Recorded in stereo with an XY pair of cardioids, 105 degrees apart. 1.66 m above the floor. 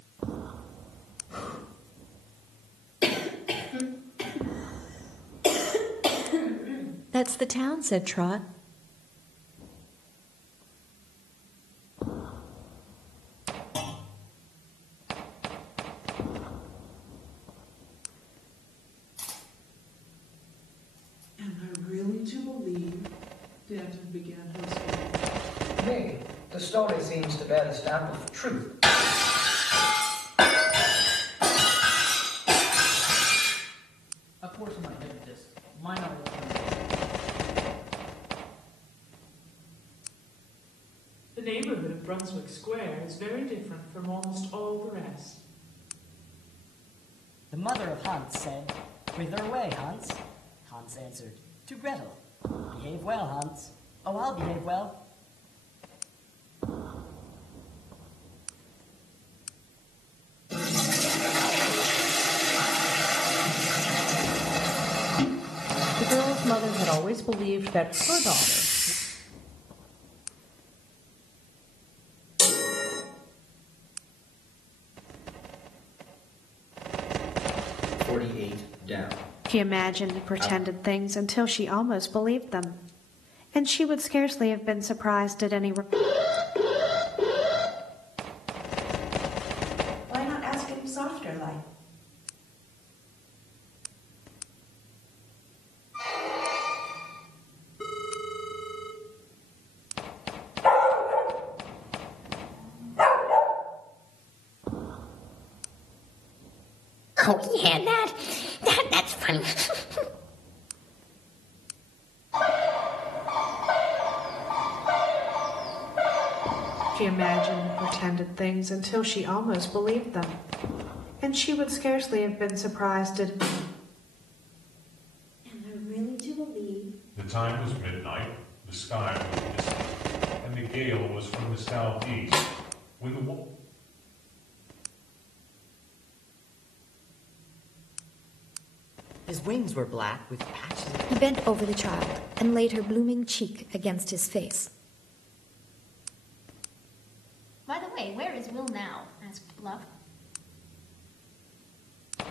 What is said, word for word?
That's the town, said Trot. Am I really to believe? Danton began hastily. Nay, the story seems to bear the stamp of truth. Of course I'm not hypnotist. Mine are The neighborhood of Brunswick Square is very different from almost all the rest. The mother of Hans said, "Whither away, Hans?" Hans answered, "To Gretel." "Behave well, Hans." "Oh, I'll behave well." The girl's mother had always believed that her daughter forty-eight down. She imagined and pretended Up. things until she almost believed them. And she would scarcely have been surprised at any... Why not ask him softer, like? Oh, yeah, that, that that's funny. She imagined and pretended things until she almost believed them. And she would scarcely have been surprised at... Am I really to believe? The time was midnight, the sky was misty, and the gale was from the southeast. When the... His wings were black with patches of... He bent over the child and laid her blooming cheek against his face. By the way, where is Will now? Asked Bluff.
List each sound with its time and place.
1.3 s breathing: 40° left, 2.0 m
3.0 s a cough: 65° left, 4.5 m
7.1 s a woman speaking: 5° right, 0.6 m
13.8 s a clunk: 60° left, 1.1 m
19.2 s a camera shutter: 30° left, 4.5 m
21.4 s a woman speaking: 30° left, 4 m
25.8 s a man speaking: 60° left, 6.5 m
28.8 s breaking glass: 40° left, 4 m
34.4 s a man speaking: 35° left, 2.5 m
41.4 s a woman speaking: 60° left, 5.5 m
47.5 s a man speaking: 25° left, 1.5 m
54.4 s knocking: 55° left, 3 m
60.5 s a toilet flushing: 20° left, 1.0 m
66.0 s a woman speaking: 5° left, 0.7 m
67.9 s a hiss: 65° left, 5 m
72.4 s a chime: 45° left, 1.4 m
78.0 s a man speaking: 55° left, 2.5 m
79.5 s a woman speaking: 40° left, 0.5 m
85.9 s an alarm: 45° left, 1.8 m
90.1 s a woman speaking: 50° left, 5 m
95.9 s a squeak: 40° left, 2.5 m
97.8 s a phone ringing: 35° left, 2.5 m
100.6 s a dog barking: 45° left, 5 m
107.2 s laughter: 40° left, 0.6 m
112.3 s a bird: 65° left, 1.3 m
117.0 s a woman speaking: 45° left, 1.5 m
123.4 s a snare drum: 55° left, 4 m
125.5 s a woman speaking: 30° left, 5 m
127.2 s a man speaking: 50° left, 6 m
132.3 s a snare drum: 45° left, 1.7 m
139.3 s a man speaking: 25° left, 0.9 m
141.1 s a woman speaking: 10° right, 0.5 m
147.7 s a woman speaking: 30° left, 2.0 m